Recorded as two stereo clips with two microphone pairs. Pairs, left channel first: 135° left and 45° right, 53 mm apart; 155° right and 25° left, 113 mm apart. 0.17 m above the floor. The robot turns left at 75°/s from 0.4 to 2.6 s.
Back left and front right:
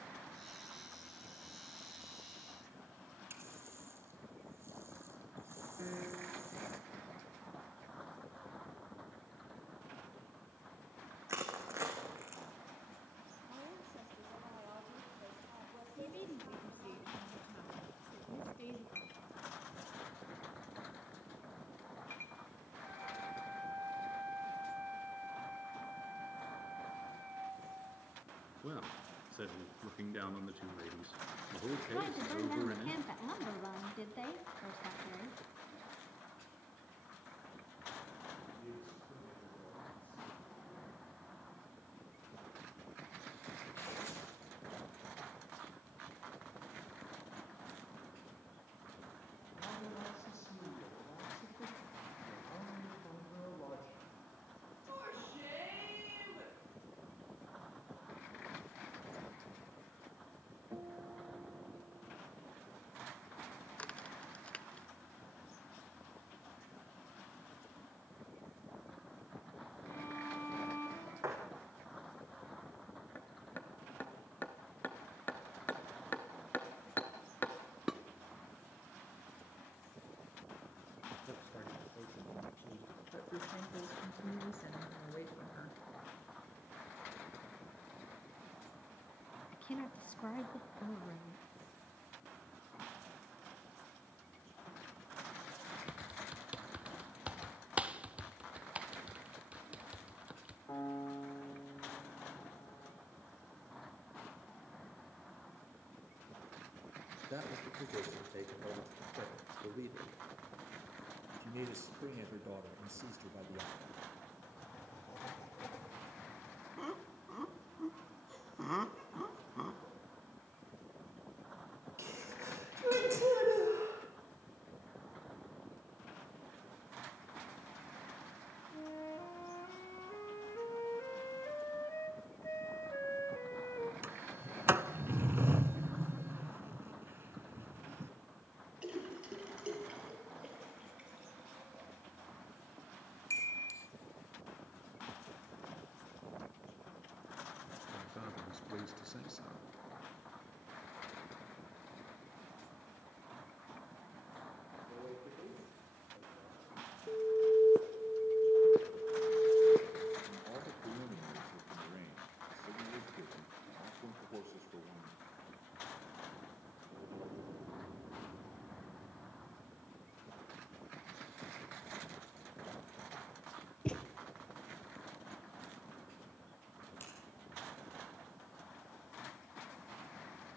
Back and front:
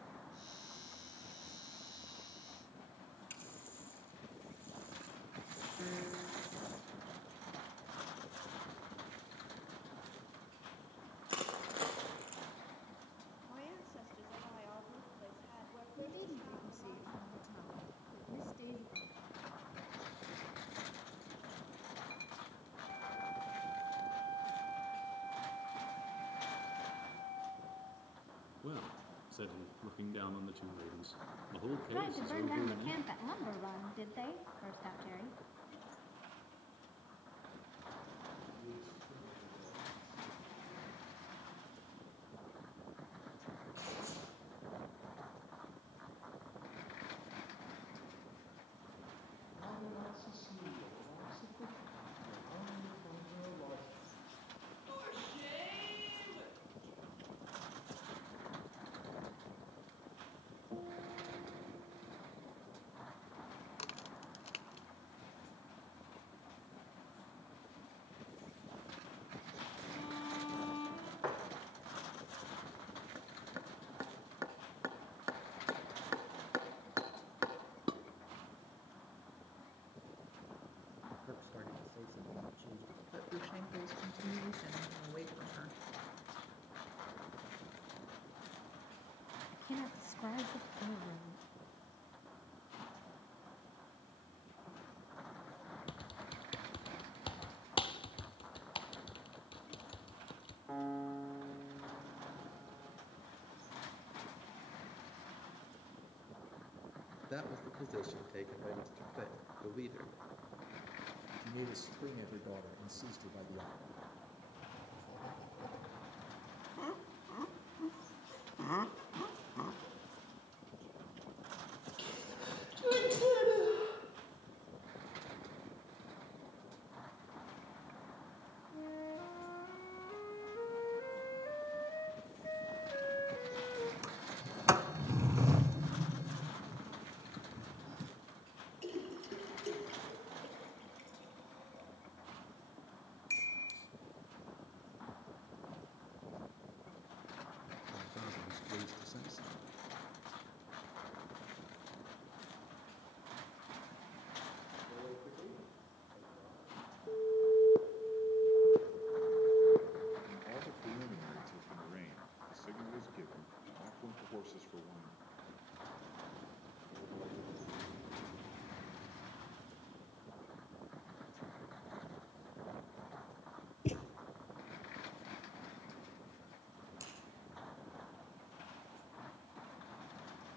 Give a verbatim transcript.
Well, said he, looking down on the two ladies, the whole case tried to burn down the camp at Lumber Run, did they? Burst out Jerry. Flip started to say something, but changed again. But Rushenko was continually sending him away from her. I cannot describe the horror of it. That was the position taken by Mister Fay, the leader. She made a spring at her daughter and seized her by the arm. My father was pleased to say so. Get away quickly, said the daughter. When all the preliminaries had been arranged, the signal was given, and off went the horses for winding.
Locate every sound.
3.3 s a running tap: 80° right, 3 m
5.8 s a piano: 45° right, 2 m
11.3 s crushing: 15° right, 3.5 m
13.5 s a woman speaking: 60° right, 3.5 m
16.0 s a woman speaking: 160° left, 1.2 m
18.9 s a clink: 175° left, 1.5 m
22.8 s a flute: 10° left, 7.5 m
28.6 s a man speaking: 15° left, 1.8 m
31.9 s a woman speaking: 150° left, 1.2 m
38.5 s a man speaking: 75° left, 10 m
43.8 s tearing paper: 90° left, 7 m
49.5 s a man speaking: 165° left, 7 m
54.9 s a shout: 5° left, 6.5 m
60.7 s a guitar: 20° right, 1.7 m
63.8 s a crack: 160° right, 0.5 m
69.9 s a violin: 170° left, 4.5 m
71.2 s a door slam: 20° right, 5 m
73.2 s hammering: 90° left, 1.6 m
77.9 s dishes clattering: 35° left, 0.9 m
81.2 s a man speaking: 95° left, 3 m
83.1 s a woman speaking: 115° left, 2 m
89.5 s a woman speaking: 165° left, 1.1 m
95.9 s typing on a keyboard: 110° right, 0.8 m
100.7 s a piano: 115° left, 4.5 m
107.3 s a man speaking: 55° right, 2.5 m
111.4 s a man speaking: 25° right, 3 m
114.4 s writing: 165° left, 3.5 m
116.8 s laughter: 140° right, 1.0 m
122.0 s a sneeze: 15° right, 6 m
128.7 s a flute: 150° left, 1.6 m
134.0 s a sliding door: 25° right, 0.6 m
138.8 s a splash: 25° left, 4.5 m
143.3 s a chime: 145° left, 0.5 m
147.9 s a man speaking: 115° right, 2 m
154.8 s a man speaking: 25° right, 10 m
157.1 s an alarm: 175° right, 1.0 m
160.3 s a man speaking: 60° right, 3 m
166.9 s an explosion: 30° right, 2.5 m
173.8 s a thud: 155° right, 1.4 m
177.0 s scissors: 90° left, 6 m